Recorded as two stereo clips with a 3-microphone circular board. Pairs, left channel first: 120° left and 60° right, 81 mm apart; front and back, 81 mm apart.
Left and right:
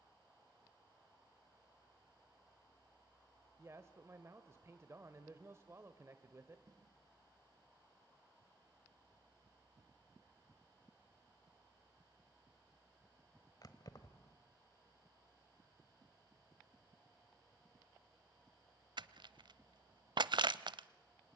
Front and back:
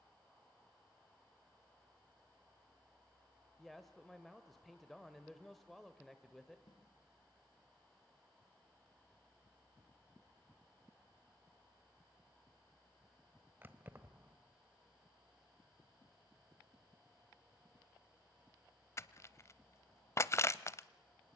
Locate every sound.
3.6 s a man speaking: 85° right, 1.1 m
6.7 s a snare drum: 20° right, 6 m
13.6 s keys jangling: 125° left, 1.2 m
19.0 s crushing: 55° right, 0.6 m